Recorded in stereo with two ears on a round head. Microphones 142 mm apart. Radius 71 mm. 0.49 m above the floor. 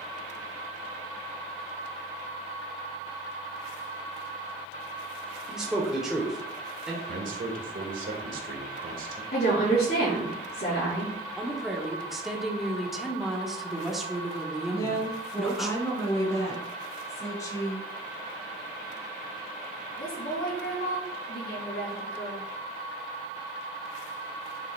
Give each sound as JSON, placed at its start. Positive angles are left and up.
{"t": 5.5, "sound": "a man speaking", "side_deg": -5, "distance_m": 1.3}
{"t": 7.1, "sound": "a man speaking", "side_deg": -55, "distance_m": 1.8}
{"t": 9.3, "sound": "a woman speaking", "side_deg": 70, "distance_m": 4.5}
{"t": 11.4, "sound": "a woman speaking", "side_deg": 0, "distance_m": 1.2}
{"t": 14.7, "sound": "a woman speaking", "side_deg": 20, "distance_m": 2.0}
{"t": 20.0, "sound": "a woman speaking", "side_deg": 70, "distance_m": 4.5}